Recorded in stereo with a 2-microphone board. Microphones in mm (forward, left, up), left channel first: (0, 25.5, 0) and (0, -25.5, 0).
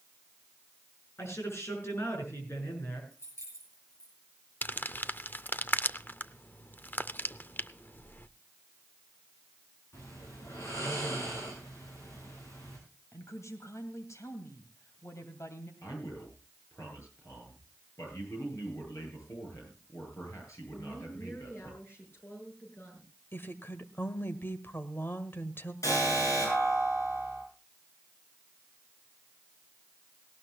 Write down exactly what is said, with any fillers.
I should have shooked him out if he'd been in there. And could you kindly tell me what everybody knew? I will, promised Palm. But he little knew what lay before him, or perhaps he would not have made that promise. Hours she toiled with the gun. If it could only be prolonged until...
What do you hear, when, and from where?
1.2 s a man speaking: 55° left (ahead or behind), 6.5 m
3.1 s keys jangling: 55° left (ahead or behind), 7 m
4.6 s crumpling: 40° left (ahead or behind), 0.5 m
9.9 s snoring: 65° left (ahead or behind), 6.5 m
13.1 s a woman speaking: 65° left (ahead or behind), 2 m
15.8 s a man speaking: 65° left (ahead or behind), 9.5 m
20.7 s a woman speaking: 45° left (ahead or behind), 7.5 m
23.3 s a woman speaking: 45° left (ahead or behind), 1.4 m
25.8 s an alarm: 80° left, 9 m